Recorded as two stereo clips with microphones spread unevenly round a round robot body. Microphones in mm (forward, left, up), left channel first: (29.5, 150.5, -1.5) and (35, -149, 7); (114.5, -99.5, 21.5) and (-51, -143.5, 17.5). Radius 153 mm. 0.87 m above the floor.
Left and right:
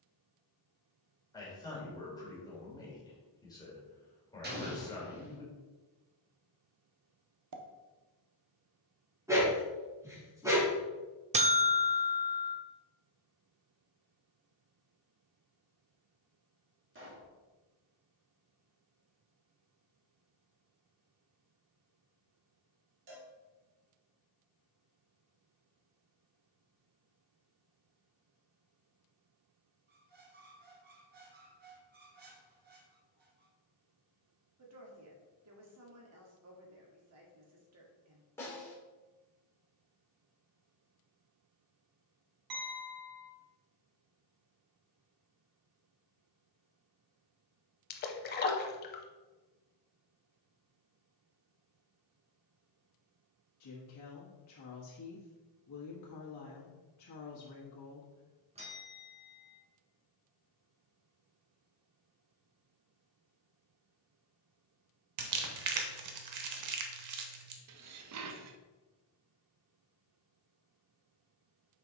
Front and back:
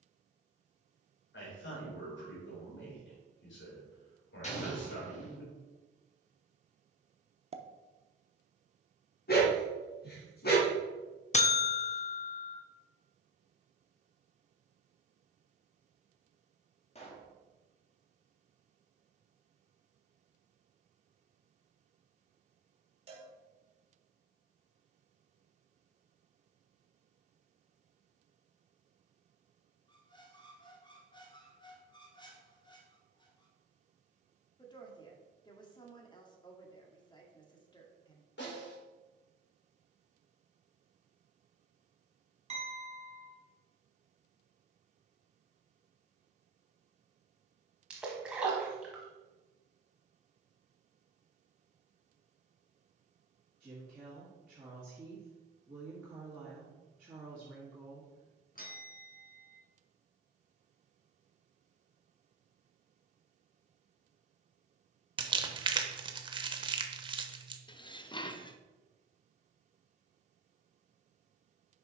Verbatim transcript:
"I thought you were a pre-film me," he said, "when I first saw you." But Dorothea, there was someone else over there besides Missus Stirk, and... Jim Kell, Charles Heath, William Carlisle, Charles Ringgold.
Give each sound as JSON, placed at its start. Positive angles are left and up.
{"t": 1.3, "sound": "a man speaking", "azimuth_deg": 15, "distance_m": 3.0}
{"t": 4.4, "sound": "an explosion", "azimuth_deg": -30, "distance_m": 1.9}
{"t": 7.5, "sound": "a pop", "azimuth_deg": -110, "distance_m": 0.7}
{"t": 9.3, "sound": "a dog barking", "azimuth_deg": -10, "distance_m": 2.5}
{"t": 11.3, "sound": "a buzzer", "azimuth_deg": -25, "distance_m": 0.7}
{"t": 16.9, "sound": "a pop", "azimuth_deg": -40, "distance_m": 1.9}
{"t": 23.1, "sound": "a cowbell", "azimuth_deg": -110, "distance_m": 1.9}
{"t": 29.9, "sound": "a squeak", "azimuth_deg": -40, "distance_m": 1.2}
{"t": 34.6, "sound": "a woman speaking", "azimuth_deg": -50, "distance_m": 1.8}
{"t": 38.4, "sound": "a snare drum", "azimuth_deg": 10, "distance_m": 3.0}
{"t": 42.5, "sound": "a clink", "azimuth_deg": -110, "distance_m": 3.0}
{"t": 47.9, "sound": "a splash", "azimuth_deg": 110, "distance_m": 0.7}
{"t": 53.6, "sound": "a woman speaking", "azimuth_deg": 110, "distance_m": 1.4}
{"t": 58.5, "sound": "a bell", "azimuth_deg": -20, "distance_m": 2.0}
{"t": 65.2, "sound": "crumpling", "azimuth_deg": -105, "distance_m": 0.9}
{"t": 67.7, "sound": "dishes clattering", "azimuth_deg": -55, "distance_m": 0.6}